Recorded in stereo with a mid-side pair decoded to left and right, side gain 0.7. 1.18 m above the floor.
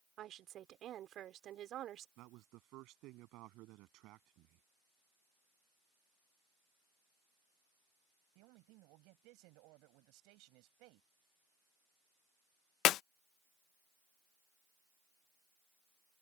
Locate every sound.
0.2 s a woman speaking: 45° right
2.2 s a man speaking: 60° right
8.3 s a man speaking: 65° right
12.8 s a clap: 55° left